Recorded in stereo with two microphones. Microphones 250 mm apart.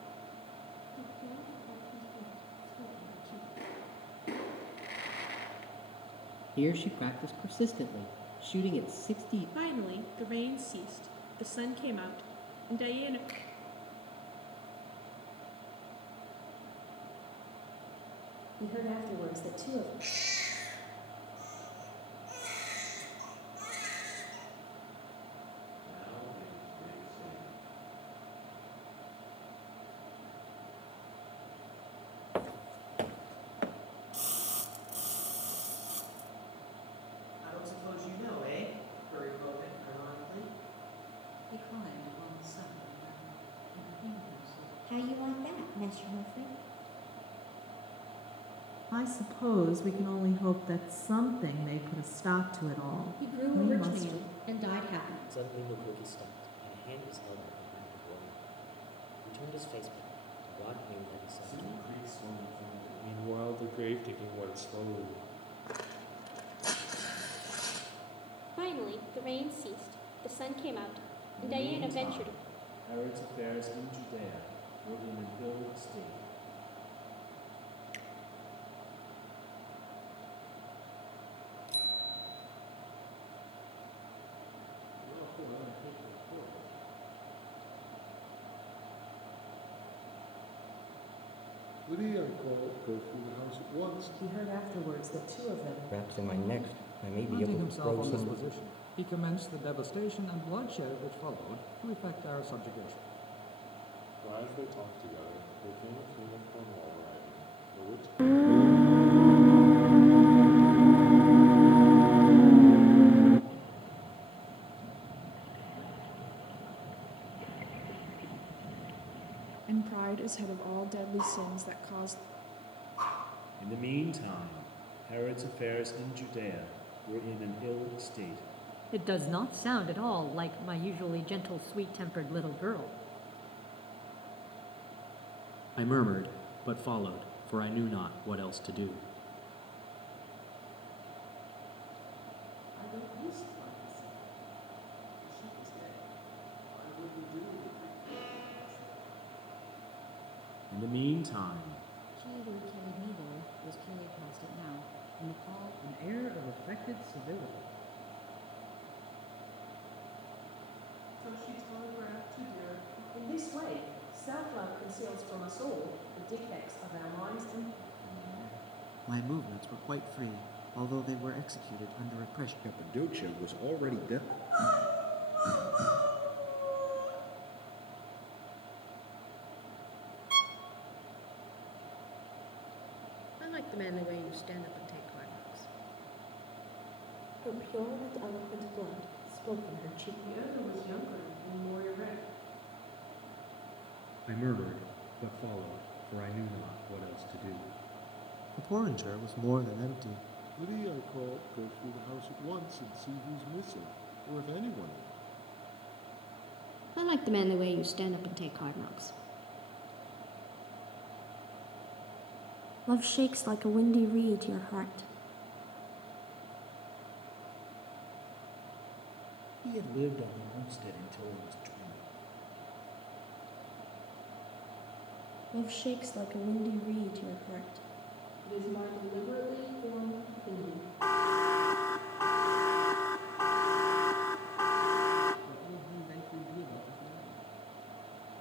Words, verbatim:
Here she practiced persistently, shooting at sixty. Finally, the rain ceased, the sun came out, and Diana... We heard afterwards that two of them... How you like that, Master Humphrey? I suppose we can only hope that something may put a stop to it all. He grew a rich man and died happy. Suddenly Mukoki stopped, and a hand was held out behind the boy. He turned his face back, and Rod knew that he saw him. Meanwhile, the grave digging went slowly. Finally, the rain ceased, the sun came out, and Diana ventured. Herod's affairs in Judea were in an ill state. Lydia and Paul go through the house at once. We heard afterwards that two of them... Perhaps they might next. I may be able to throw some... This position, he commenced the devastation and bloodshed which followed to effect our subjugation. While they talked together, there came a king of Cornwall riding, the which... And pride is head of all deadly sins that caused... In the meantime, Herod's affairs in Judea were in an ill state. It does not sound at all like my usually gentle, sweet-tempered little girl. I murmured, but followed, for I knew not what else to do. I don't use it like this. She was dead. I wouldn't do it. In the meantime... She who carried me there was carried past it now, in the call an air of affected civility. So she telegraphed to Derek. In this way, self-love conceals from us all the defects of our minds and... My movements were quite free, although they were executed under oppression. Cappadocia was already dead. I like the manly way you stand up and take climax. Her pure and eloquent blood spoke in her cheek. The other was younger and more erect. I murmured, but followed, for I knew not what else to do. The porringer was more than empty. Lydia, I called, go through the house at once and see who's missing, or if anyone. I like the manly way you stand up and take hard knocks. Love shakes like a windy reed your heart. He had lived on the homestead until he was twenty. Love shakes like a windy reed your heart. It is my deliberately formed opinion.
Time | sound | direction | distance
0.9 | a woman speaking | 30° left (ahead or behind) | 5.5 m
3.6 | a pop | 40° left (ahead or behind) | 3 m
6.6 | a man speaking | 25° left (ahead or behind) | 1.3 m
9.6 | a woman speaking | 60° right (ahead or behind) | 2 m
13.3 | a finger snap | 70° right (ahead or behind) | 6 m
18.6 | a woman speaking | 30° right (ahead or behind) | 6.5 m
20.0 | a baby crying | 40° right (ahead or behind) | 4 m
25.8 | a man speaking | 55° right (ahead or behind) | 9 m
32.4 | footsteps | 5° right (ahead or behind) | 0.8 m
34.1 | a splash | 30° right (ahead or behind) | 1.3 m
37.4 | a man speaking | 65° right (ahead or behind) | 8 m
41.5 | a woman speaking | 70° right (ahead or behind) | 7 m
44.9 | a woman speaking | 30° right (ahead or behind) | 4.5 m
48.9 | a woman speaking | 10° right (ahead or behind) | 1.7 m
53.2 | a woman speaking | 40° right (ahead or behind) | 4 m
55.3 | a man speaking | 35° left (ahead or behind) | 3.5 m
61.4 | a man speaking | 70° right (ahead or behind) | 7 m
63.0 | a man speaking | 25° right (ahead or behind) | 3 m
65.7 | tearing paper | 15° left (ahead or behind) | 3.5 m
68.6 | a woman speaking | 5° right (ahead or behind) | 3 m
71.4 | a man speaking | 35° right (ahead or behind) | 6.5 m
77.9 | a finger snap | 30° right (ahead or behind) | 1.5 m
81.7 | a bicycle bell | 60° right (ahead or behind) | 3 m
85.0 | a man speaking | 70° right (ahead or behind) | 3.5 m
91.9 | a man speaking | 45° right (ahead or behind) | 3.5 m
94.2 | a woman speaking | 10° right (ahead or behind) | 6 m
95.9 | a man speaking | 5° left (ahead or behind) | 2.5 m
97.3 | a man speaking | 20° left (ahead or behind) | 1.2 m
104.2 | a man speaking | 15° right (ahead or behind) | 4 m
108.2 | singing | 5° right (ahead or behind) | 0.6 m
113.5 | breathing | 20° left (ahead or behind) | 1.7 m
119.7 | a woman speaking | 30° right (ahead or behind) | 1.2 m
121.2 | a whoosh | 75° right (ahead or behind) | 7 m
123.6 | a man speaking | 35° right (ahead or behind) | 3 m
128.9 | a woman speaking | 5° right (ahead or behind) | 1.1 m
135.8 | a man speaking | 20° left (ahead or behind) | 1.3 m
142.7 | a woman speaking | 50° right (ahead or behind) | 6.5 m
148.1 | a violin | 70° right (ahead or behind) | 7.5 m
150.7 | a man speaking | 15° right (ahead or behind) | 1.4 m
152.2 | a woman speaking | 20° right (ahead or behind) | 1.7 m
155.8 | a man speaking | 40° right (ahead or behind) | 1.6 m
161.2 | a woman speaking | 75° right (ahead or behind) | 6.5 m
163.1 | a man speaking | 15° right (ahead or behind) | 7 m
167.8 | a man speaking | 60° right (ahead or behind) | 8.5 m
169.1 | a man speaking | 15° right (ahead or behind) | 1.1 m
172.6 | a man speaking | 35° right (ahead or behind) | 1.9 m
174.3 | crying | 80° right | 4.5 m
180.3 | a violin | 45° right (ahead or behind) | 0.5 m
183.4 | a woman speaking | 50° left (ahead or behind) | 1.7 m
187.4 | a woman speaking | 10° right (ahead or behind) | 4 m
190.2 | a woman speaking | 80° right | 8 m
194.3 | a man speaking | 45° right (ahead or behind) | 1.9 m
198.6 | a man speaking | 15° right (ahead or behind) | 1.1 m
200.6 | a man speaking | 25° right (ahead or behind) | 1.1 m
207.0 | a woman speaking | 25° right (ahead or behind) | 1.2 m
212.9 | a woman speaking | 10° right (ahead or behind) | 1.1 m
219.6 | a man speaking | 40° right (ahead or behind) | 3 m
225.5 | a woman speaking | centre (ahead or behind) | 2 m
228.4 | a woman speaking | 25° left (ahead or behind) | 7 m
231.0 | a buzzer | 10° left (ahead or behind) | 1.0 m
235.5 | a man speaking | 40° left (ahead or behind) | 2 m